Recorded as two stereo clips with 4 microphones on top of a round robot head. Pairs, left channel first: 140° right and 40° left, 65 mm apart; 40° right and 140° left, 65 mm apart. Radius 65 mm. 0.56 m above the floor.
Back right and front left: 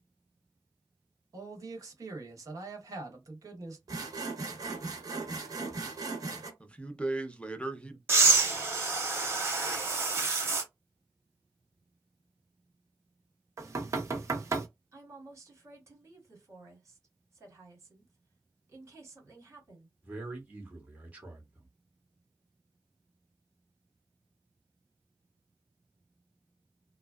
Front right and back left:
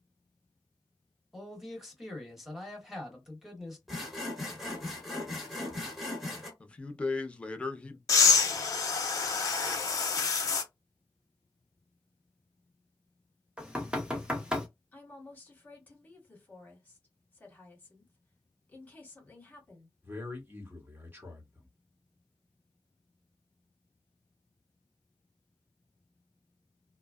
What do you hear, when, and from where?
1.3 s a man speaking: 55° left, 1.2 m
3.9 s sawing: 50° left, 1.1 m
6.6 s a man speaking: 90° right, 0.6 m
8.1 s breathing: 10° right, 1.0 m
13.6 s knocking: 70° left, 0.8 m
14.9 s a woman speaking: 20° left, 1.7 m
20.0 s a man speaking: 95° left, 1.3 m